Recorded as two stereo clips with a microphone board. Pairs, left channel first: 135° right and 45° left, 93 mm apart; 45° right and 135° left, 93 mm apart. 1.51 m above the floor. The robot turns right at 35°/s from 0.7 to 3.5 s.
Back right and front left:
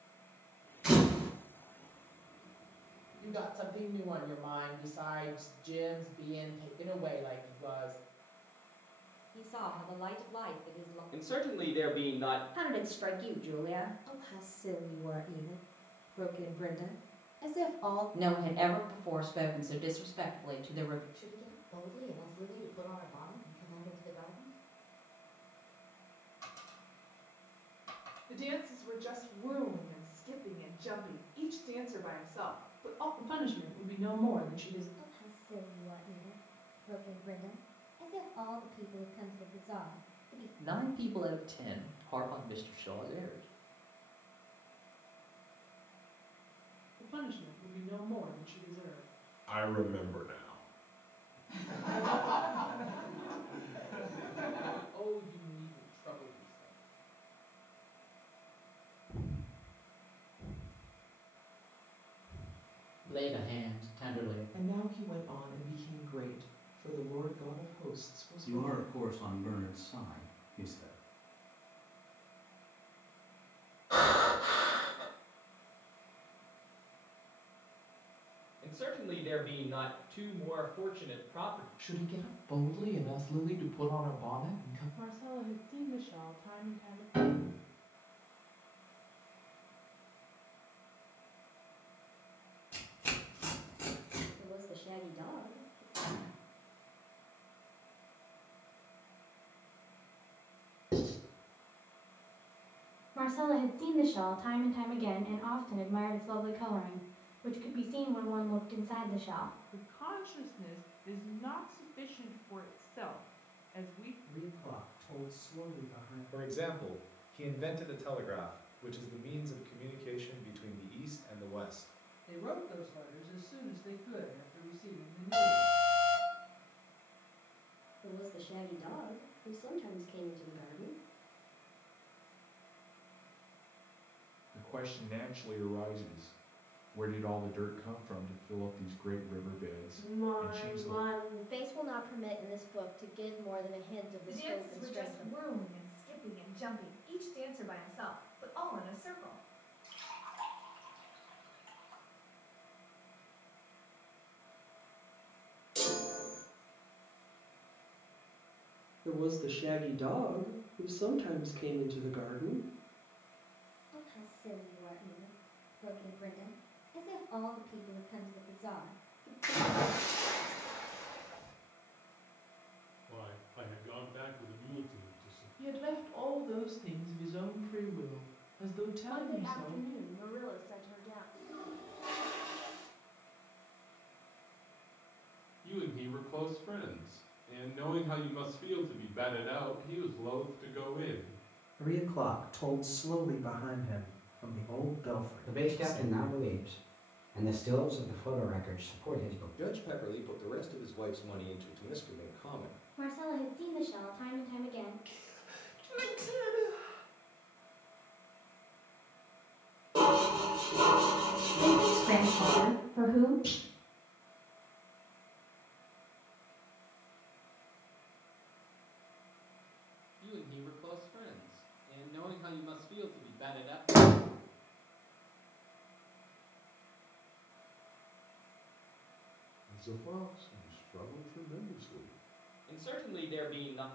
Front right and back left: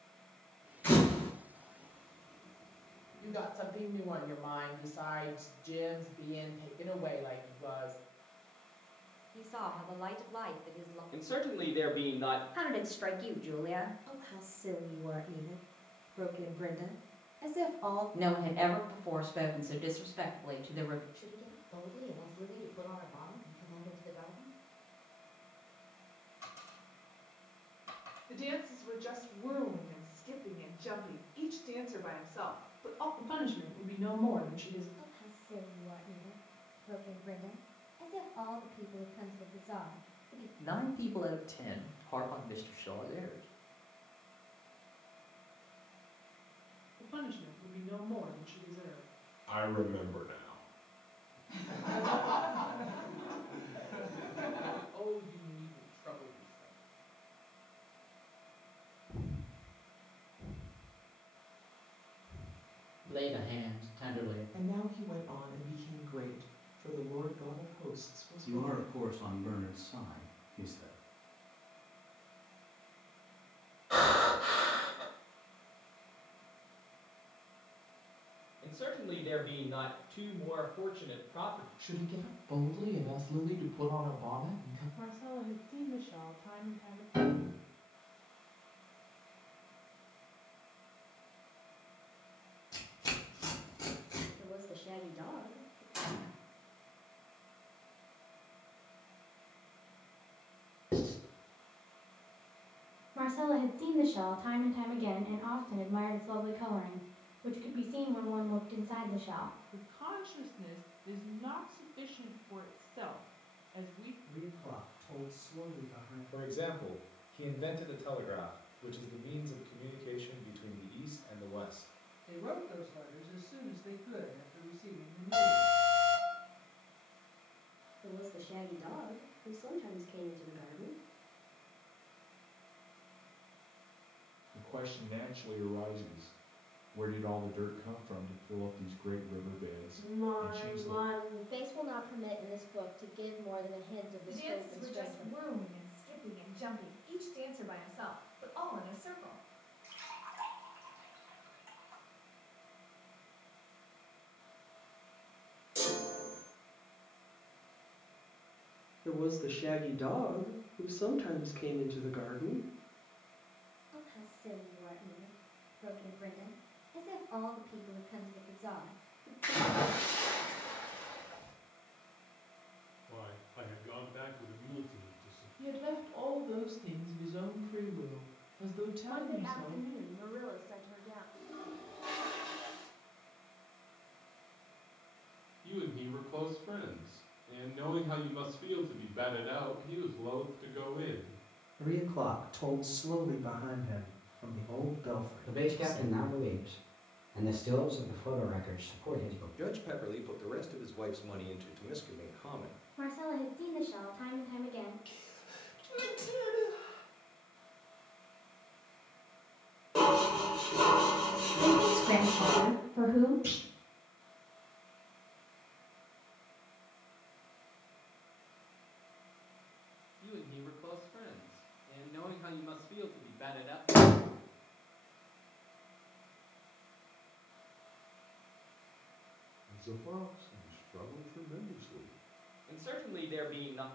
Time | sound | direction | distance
0.8 | a camera shutter | 25° right | 1.0 m
3.2 | a woman speaking | 5° left | 0.9 m
9.3 | a woman speaking | 140° right | 0.6 m
11.1 | a man speaking | 90° right | 0.7 m
12.5 | a woman speaking | 45° left | 0.7 m
14.1 | a woman speaking | 170° right | 0.7 m
18.1 | a woman speaking | 70° left | 0.7 m
21.1 | a woman speaking | 90° right | 0.8 m
26.4 | a dropped coin | straight behind | 2.0 m
28.3 | a woman speaking | 35° left | 0.8 m
33.2 | a woman speaking | 15° left | 0.8 m
35.0 | a woman speaking | 25° left | 1.1 m
40.6 | a man speaking | 10° left | 0.5 m
47.0 | a woman speaking | 35° left | 0.9 m
49.5 | a man speaking | 55° right | 0.7 m
51.5 | laughter | 85° right | 1.0 m
54.9 | a woman speaking | 120° right | 0.7 m
59.1 | breathing | 110° left | 1.1 m
63.0 | a man speaking | 170° left | 1.1 m
64.5 | a woman speaking | 80° left | 1.0 m
68.5 | a man speaking | 175° left | 1.4 m
73.9 | breathing | 135° right | 1.0 m
78.6 | a man speaking | 15° right | 0.7 m
81.8 | a woman speaking | 150° left | 0.8 m
85.0 | a woman speaking | 25° left | 1.1 m
87.1 | a piano | 110° left | 1.8 m
92.7 | tearing paper | 75° right | 0.7 m
94.4 | a woman speaking | 55° left | 0.6 m
95.9 | a gunshot | 55° left | 0.9 m
100.9 | writing | 10° left | 1.4 m
103.2 | a woman speaking | 145° left | 1.0 m
109.7 | a woman speaking | 160° left | 0.5 m
114.3 | a man speaking | 175° right | 1.1 m
116.3 | a man speaking | 50° right | 0.6 m
122.3 | a woman speaking | straight behind | 1.3 m
125.3 | an alarm | 120° left | 1.3 m
128.0 | a woman speaking | 165° right | 0.7 m
134.5 | a man speaking | 125° left | 0.6 m
140.0 | singing | 165° right | 1.3 m
141.5 | a woman speaking | 125° left | 0.6 m
144.3 | a woman speaking | 150° left | 1.1 m
149.8 | a splash | 70° left | 0.6 m
155.8 | a chime | 145° left | 0.8 m
159.1 | a woman speaking | 25° left | 0.6 m
163.9 | a woman speaking | 160° right | 0.6 m
169.4 | a splash | 95° right | 0.6 m
173.1 | a man speaking | 20° left | 0.8 m
175.6 | a woman speaking | 125° left | 1.0 m
179.1 | a woman speaking | 170° right | 0.6 m
181.3 | a toilet flushing | 120° right | 1.3 m
185.6 | a man speaking | 165° left | 0.9 m
191.8 | a man speaking | 165° left | 0.9 m
195.5 | a man speaking | 110° left | 1.1 m
199.6 | a man speaking | 130° right | 0.6 m
203.0 | a woman speaking | 115° right | 0.7 m
205.1 | a sneeze | 30° right | 0.7 m
209.9 | dishes clattering | 35° left | 1.0 m
211.6 | a woman speaking | 110° left | 1.4 m
213.4 | a clunk | 160° right | 0.9 m
220.2 | a man speaking | 20° left | 0.6 m
223.9 | a door slam | 10° left | 0.5 m
229.7 | a man speaking | 165° right | 0.6 m
232.7 | a man speaking | 160° right | 0.6 m